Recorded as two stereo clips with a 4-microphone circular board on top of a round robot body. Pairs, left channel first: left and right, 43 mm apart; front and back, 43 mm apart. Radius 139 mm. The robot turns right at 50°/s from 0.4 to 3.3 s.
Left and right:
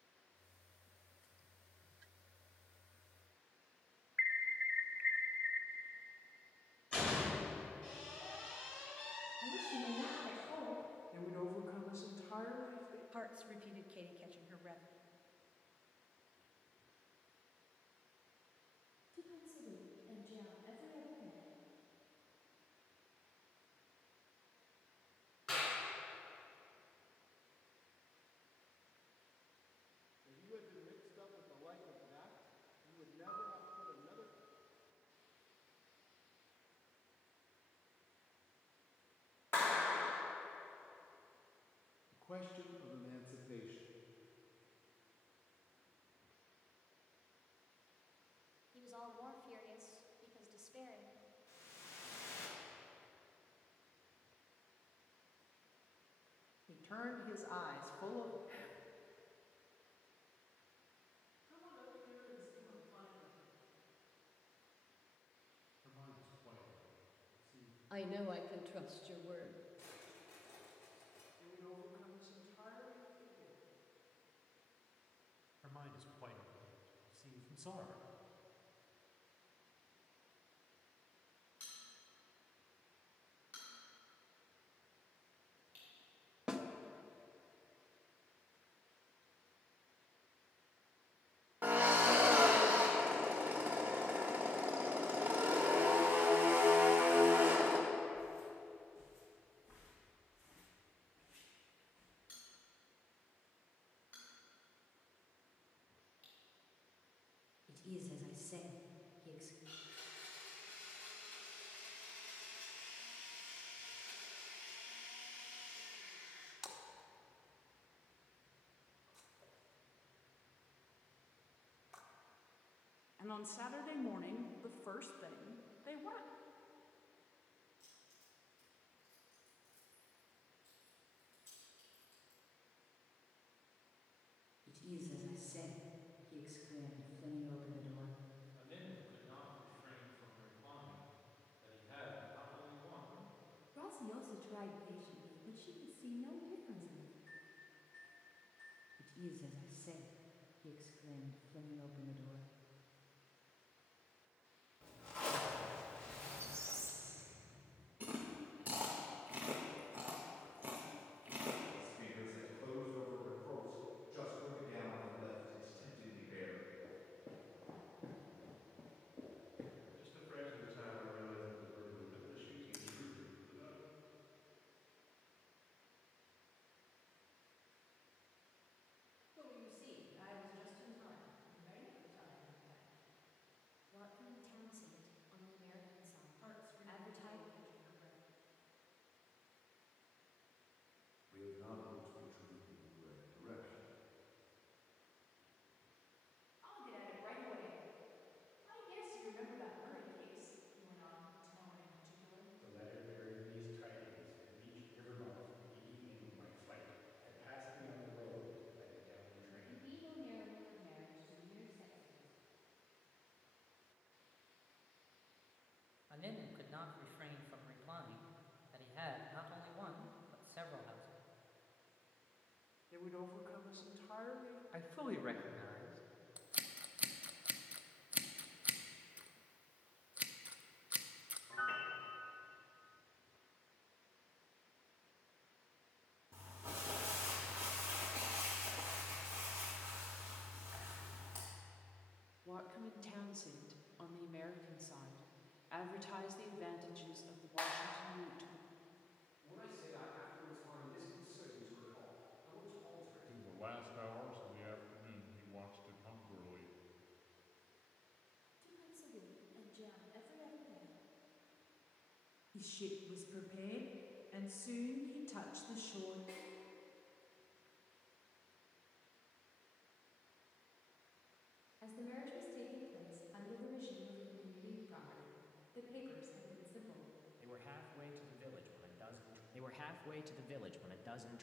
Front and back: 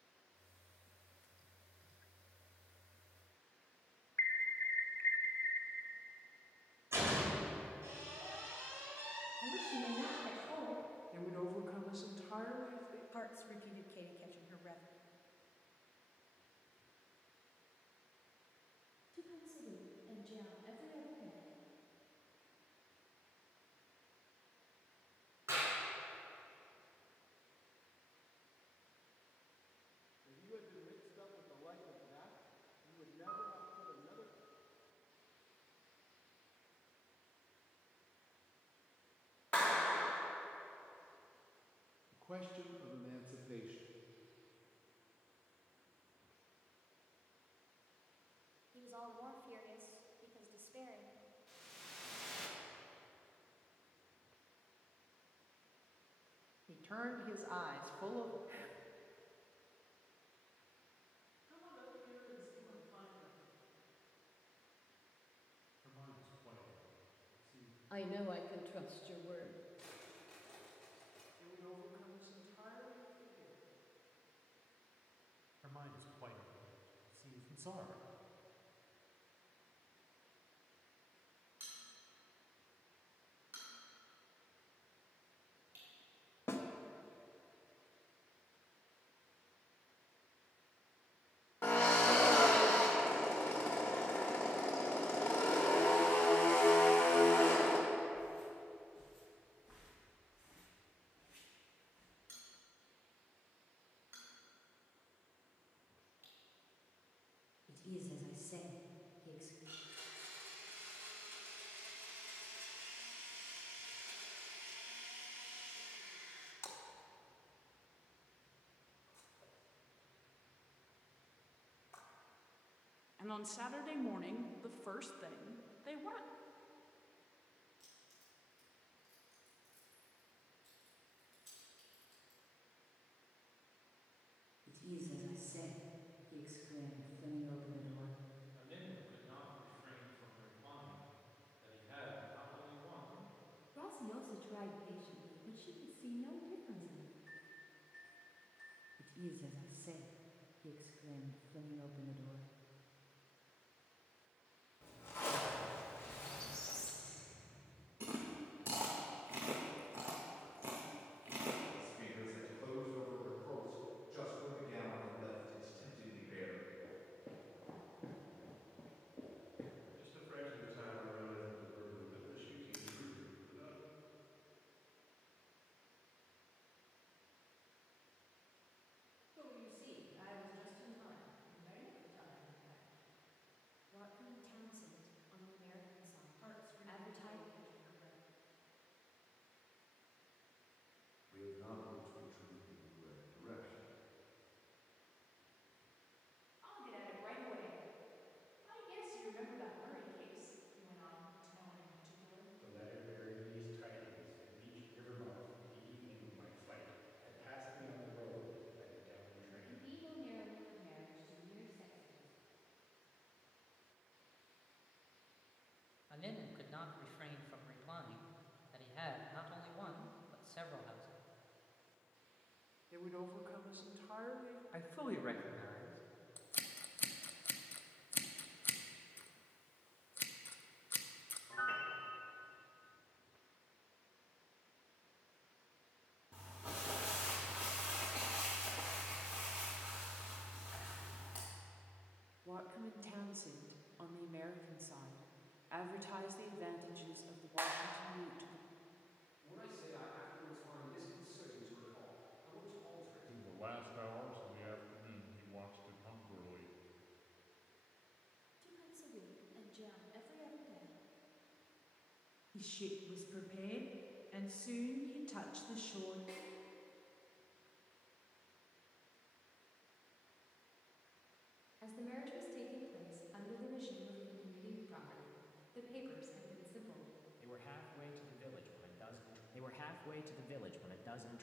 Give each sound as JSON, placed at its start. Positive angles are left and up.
{"t": 4.2, "sound": "an alarm", "azimuth_deg": -20, "distance_m": 0.7}
{"t": 6.9, "sound": "a door slam", "azimuth_deg": 160, "distance_m": 1.7}
{"t": 9.4, "sound": "a woman speaking", "azimuth_deg": 115, "distance_m": 1.3}
{"t": 11.1, "sound": "a woman speaking", "azimuth_deg": 90, "distance_m": 1.1}
{"t": 13.1, "sound": "a woman speaking", "azimuth_deg": -25, "distance_m": 0.7}
{"t": 19.1, "sound": "a woman speaking", "azimuth_deg": 75, "distance_m": 1.5}
{"t": 25.5, "sound": "a clap", "azimuth_deg": 165, "distance_m": 3.5}
{"t": 30.2, "sound": "a man speaking", "azimuth_deg": 15, "distance_m": 1.0}
{"t": 33.3, "sound": "a piano", "azimuth_deg": 110, "distance_m": 1.8}
{"t": 39.5, "sound": "a clap", "azimuth_deg": 60, "distance_m": 2.5}
{"t": 42.1, "sound": "a man speaking", "azimuth_deg": 125, "distance_m": 0.9}
{"t": 48.7, "sound": "a woman speaking", "azimuth_deg": -165, "distance_m": 1.0}
{"t": 51.5, "sound": "a whoosh", "azimuth_deg": 85, "distance_m": 1.1}
{"t": 56.7, "sound": "a woman speaking", "azimuth_deg": 125, "distance_m": 0.9}
{"t": 58.5, "sound": "whispering", "azimuth_deg": 145, "distance_m": 0.9}
{"t": 61.5, "sound": "a woman speaking", "azimuth_deg": 110, "distance_m": 3.0}
{"t": 65.8, "sound": "a man speaking", "azimuth_deg": 75, "distance_m": 1.6}
{"t": 67.9, "sound": "a woman speaking", "azimuth_deg": -10, "distance_m": 0.8}
{"t": 69.8, "sound": "a drawer", "azimuth_deg": 75, "distance_m": 1.3}
{"t": 71.4, "sound": "a woman speaking", "azimuth_deg": 140, "distance_m": 1.8}
{"t": 75.6, "sound": "a man speaking", "azimuth_deg": -170, "distance_m": 1.1}
{"t": 81.6, "sound": "a bell", "azimuth_deg": 140, "distance_m": 2.0}
{"t": 86.5, "sound": "a snare drum", "azimuth_deg": -15, "distance_m": 0.8}
{"t": 91.6, "sound": "a drill", "azimuth_deg": -40, "distance_m": 1.0}
{"t": 98.2, "sound": "footsteps", "azimuth_deg": 45, "distance_m": 1.4}
{"t": 102.3, "sound": "a bell", "azimuth_deg": 150, "distance_m": 1.5}
{"t": 107.7, "sound": "a woman speaking", "azimuth_deg": 5, "distance_m": 1.2}
{"t": 109.7, "sound": "a blender", "azimuth_deg": 145, "distance_m": 1.6}
{"t": 116.6, "sound": "a splash", "azimuth_deg": -5, "distance_m": 1.1}
{"t": 123.2, "sound": "a woman speaking", "azimuth_deg": 90, "distance_m": 0.9}
{"t": 127.8, "sound": "keys jangling", "azimuth_deg": 85, "distance_m": 3.5}
{"t": 134.7, "sound": "a woman speaking", "azimuth_deg": 170, "distance_m": 2.5}
{"t": 138.6, "sound": "a man speaking", "azimuth_deg": 120, "distance_m": 3.5}
{"t": 143.8, "sound": "a woman speaking", "azimuth_deg": 55, "distance_m": 1.2}
{"t": 147.3, "sound": "a microwave", "azimuth_deg": 100, "distance_m": 2.0}
{"t": 149.0, "sound": "a woman speaking", "azimuth_deg": 150, "distance_m": 0.7}
{"t": 154.8, "sound": "a zipper", "azimuth_deg": 30, "distance_m": 1.2}
{"t": 156.2, "sound": "a squeak", "azimuth_deg": -70, "distance_m": 0.5}
{"t": 158.0, "sound": "chewing", "azimuth_deg": -145, "distance_m": 0.5}
{"t": 161.7, "sound": "a man speaking", "azimuth_deg": 95, "distance_m": 3.0}
{"t": 166.8, "sound": "footsteps", "azimuth_deg": 115, "distance_m": 1.7}
{"t": 169.8, "sound": "a man speaking", "azimuth_deg": 145, "distance_m": 3.0}
{"t": 172.7, "sound": "a finger snap", "azimuth_deg": 60, "distance_m": 0.7}
{"t": 179.4, "sound": "a woman speaking", "azimuth_deg": 135, "distance_m": 3.5}
{"t": 183.9, "sound": "a woman speaking", "azimuth_deg": 55, "distance_m": 1.9}
{"t": 186.4, "sound": "a woman speaking", "azimuth_deg": 55, "distance_m": 2.0}
{"t": 191.3, "sound": "a man speaking", "azimuth_deg": 50, "distance_m": 3.0}
{"t": 196.6, "sound": "a woman speaking", "azimuth_deg": 105, "distance_m": 3.0}
{"t": 202.6, "sound": "a man speaking", "azimuth_deg": 115, "distance_m": 3.5}
{"t": 209.5, "sound": "a woman speaking", "azimuth_deg": 90, "distance_m": 1.7}
{"t": 216.1, "sound": "a man speaking", "azimuth_deg": -65, "distance_m": 1.0}
{"t": 222.9, "sound": "a woman speaking", "azimuth_deg": 140, "distance_m": 1.0}
{"t": 224.7, "sound": "a man speaking", "azimuth_deg": 35, "distance_m": 1.0}
{"t": 226.4, "sound": "scissors", "azimuth_deg": -35, "distance_m": 0.6}
{"t": 231.5, "sound": "a piano", "azimuth_deg": 40, "distance_m": 0.6}
{"t": 236.3, "sound": "crumpling", "azimuth_deg": -115, "distance_m": 0.6}
{"t": 242.4, "sound": "a woman speaking", "azimuth_deg": 155, "distance_m": 0.9}
{"t": 247.6, "sound": "a clap", "azimuth_deg": 150, "distance_m": 0.8}
{"t": 249.4, "sound": "a man speaking", "azimuth_deg": 95, "distance_m": 3.5}
{"t": 253.3, "sound": "a man speaking", "azimuth_deg": -155, "distance_m": 0.9}
{"t": 258.6, "sound": "a woman speaking", "azimuth_deg": 100, "distance_m": 1.8}
{"t": 262.5, "sound": "a woman speaking", "azimuth_deg": 65, "distance_m": 1.2}
{"t": 266.3, "sound": "a snare drum", "azimuth_deg": 105, "distance_m": 3.0}
{"t": 271.8, "sound": "a woman speaking", "azimuth_deg": 90, "distance_m": 2.0}
{"t": 277.4, "sound": "a man speaking", "azimuth_deg": -50, "distance_m": 1.1}
{"t": 279.5, "sound": "a man speaking", "azimuth_deg": -5, "distance_m": 0.6}